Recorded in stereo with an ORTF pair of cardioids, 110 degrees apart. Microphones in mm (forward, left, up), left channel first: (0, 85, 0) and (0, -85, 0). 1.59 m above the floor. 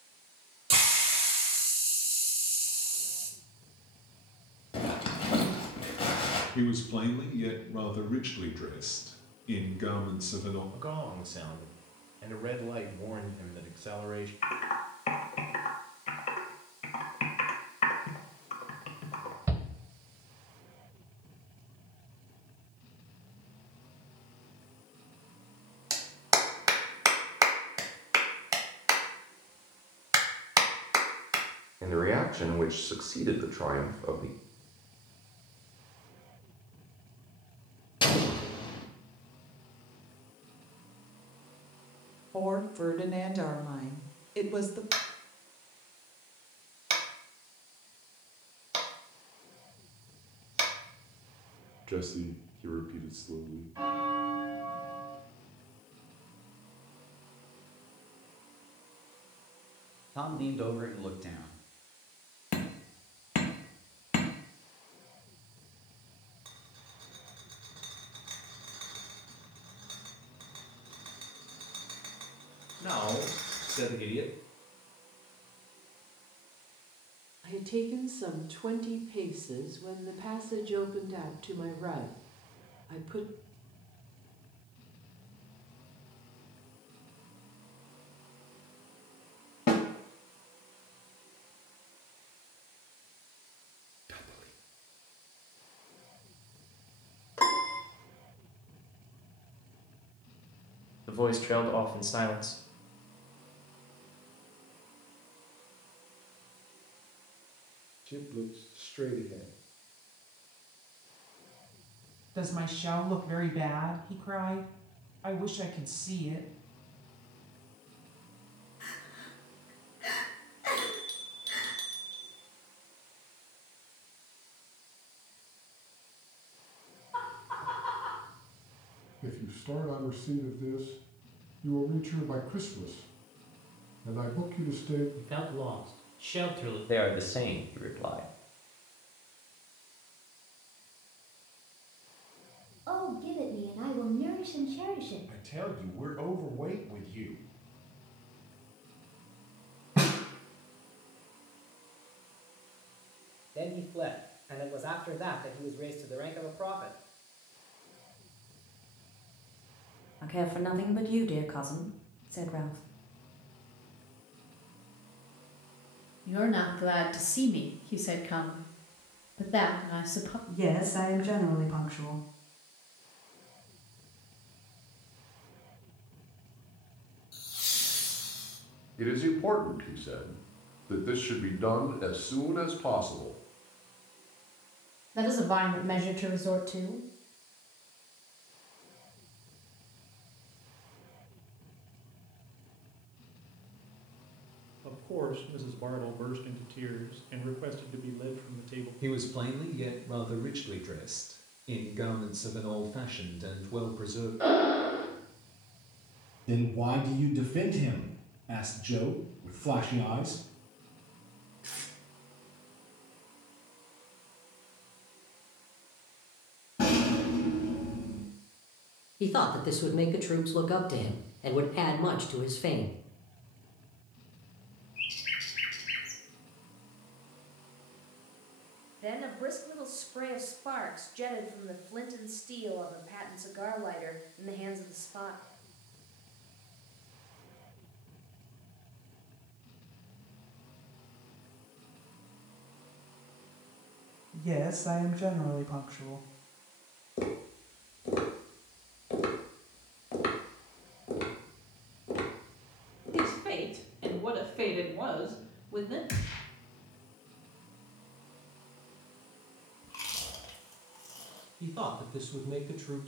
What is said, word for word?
He was plainly yet rather richly dressed, in garments of an old... A gong sounded, and a red light warned him that acceleration... In the reaction which succeeded the triumph of the Or Ferdinand Armine. It was the Jesse, he repeated slowly. Tom leaned over and looked down. No, said the idiot. I had taken some twenty paces when the passage opened out to my right. I put... The voice trailed off in silence. Chip looks straight ahead. Does my shell look very bad? He cried. I wish I could see it. If you start on receipt of this, you will reach her by Christmas, and I book you to stay... You felt lost. Shelterless. They are the same, he replied. Oh, give it me, and I will nourish and cherish it. I tell you, we're overweight with you. Then he fled, and it was after that that he was raised to the rank of a prophet. I care for nothing but you, dear cousin, said Ralph. You're not glad to see me, he said calmly. But that, I suppose... Yes, I am generally punctual. It is important, he said, that this should be done as soon as possible. That is a violent measure to resort to. Of course, Missus Bartle burst into tears and requested to be led from the table. He was plainly yet rather richly dressed, in garments of an old-fashioned and well-preserved... Then why do you defend him? Asked Joe, with flashing eyes. He thought that this would make the troops look up to him, and would add much to his fame. Then a brisk little spray of sparks jetted from the flint and steel of a patent cigar lighter in the hands of the spy. Yes, I am generally punctual. His fate, and what a fate it was, within... He thought that this would make the troops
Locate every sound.
0.7 s a hiss: 35° right, 0.6 m
4.7 s a zipper: 35° left, 0.6 m
6.5 s a man speaking: 70° left, 0.7 m
10.7 s a man speaking: 30° right, 0.6 m
14.4 s typing on a keyboard: 40° left, 0.6 m
19.5 s a shout: 15° right, 0.7 m
25.9 s a clap: 20° right, 0.8 m
31.8 s a man speaking: 20° right, 0.6 m
38.0 s an explosion: 30° left, 0.6 m
42.3 s a woman speaking: straight ahead, 0.6 m
44.9 s tapping: 40° right, 0.7 m
51.9 s a man speaking: 35° right, 0.5 m
53.8 s a bell: 20° right, 0.9 m
60.1 s a man speaking: 5° right, 0.7 m
62.5 s hammering: 50° left, 0.5 m
66.5 s a rattle: 30° right, 0.6 m
72.8 s a man speaking: 60° left, 0.8 m
77.4 s a woman speaking: 30° right, 0.5 m
89.7 s a snare drum: 70° left, 0.9 m
94.1 s whispering: 60° right, 0.6 m
97.4 s a piano: 15° left, 0.5 m
101.1 s a man speaking: 25° left, 0.5 m
108.1 s a man speaking: 5° right, 0.6 m
112.3 s a woman speaking: 25° right, 0.8 m
118.8 s crying: 65° left, 0.8 m
120.8 s a bell: 20° right, 0.6 m
127.1 s laughter: 5° left, 0.7 m
129.2 s a man speaking: 15° right, 0.9 m
135.2 s a man speaking: 30° right, 0.7 m
136.9 s a man speaking: 15° left, 0.6 m
142.9 s a woman speaking: 65° right, 0.6 m
145.3 s a man speaking: 25° right, 0.8 m
150.0 s a snare drum: 10° right, 0.8 m
153.6 s a man speaking: 20° right, 0.7 m
160.2 s a woman speaking: 10° left, 0.6 m
166.3 s a woman speaking: 40° left, 0.7 m
170.5 s a woman speaking: 10° right, 0.8 m
177.3 s laughter: 70° left, 0.8 m
179.0 s a man speaking: 10° left, 0.6 m
185.2 s a woman speaking: 15° right, 0.9 m
194.8 s a man speaking: 55° right, 0.5 m
199.0 s a man speaking: 25° right, 0.7 m
204.4 s breathing: 15° right, 0.8 m
206.5 s a man speaking: 45° right, 0.6 m
211.6 s tape being pulled: 10° right, 0.5 m
216.8 s a rattle: 70° left, 0.8 m
219.2 s a man speaking: 60° left, 0.6 m
225.0 s a bird: 50° left, 0.6 m
229.0 s a woman speaking: 60° right, 0.6 m
244.3 s a woman speaking: 25° right, 0.8 m
247.2 s tapping: 65° left, 0.7 m
253.1 s a woman speaking: 35° right, 0.7 m
256.1 s a gunshot: 70° left, 0.8 m
259.8 s chewing: 20° left, 0.6 m
261.6 s a man speaking: 30° right, 0.8 m